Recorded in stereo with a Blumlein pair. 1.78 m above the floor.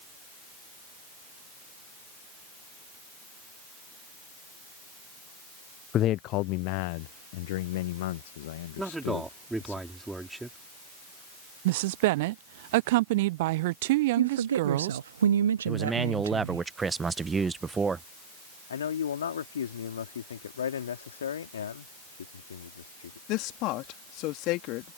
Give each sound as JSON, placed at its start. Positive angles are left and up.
{"t": 5.9, "sound": "a man speaking", "azimuth_deg": 30}
{"t": 8.8, "sound": "a man speaking", "azimuth_deg": -5}
{"t": 11.7, "sound": "a woman speaking", "azimuth_deg": -50}
{"t": 14.2, "sound": "a woman speaking", "azimuth_deg": -65}
{"t": 15.7, "sound": "a man speaking", "azimuth_deg": -15}
{"t": 18.7, "sound": "a man speaking", "azimuth_deg": 65}
{"t": 23.3, "sound": "a woman speaking", "azimuth_deg": 40}